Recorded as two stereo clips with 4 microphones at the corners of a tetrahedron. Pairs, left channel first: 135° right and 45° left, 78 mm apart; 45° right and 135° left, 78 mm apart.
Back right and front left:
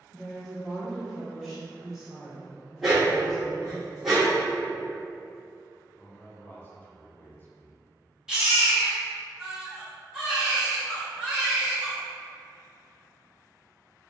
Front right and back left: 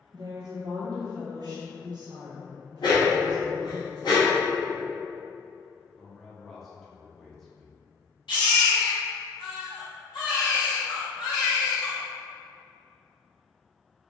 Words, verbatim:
There's a boundary for pushing too hard, which always annoys me. Oh, another awesome toy awaits me.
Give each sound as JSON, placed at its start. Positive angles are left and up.
{"t": 0.1, "sound": "a woman speaking", "azimuth_deg": 135, "distance_m": 0.6}
{"t": 2.8, "sound": "a dog barking", "azimuth_deg": -40, "distance_m": 1.1}
{"t": 6.0, "sound": "a man speaking", "azimuth_deg": -135, "distance_m": 0.6}
{"t": 8.3, "sound": "a baby crying", "azimuth_deg": -35, "distance_m": 1.3}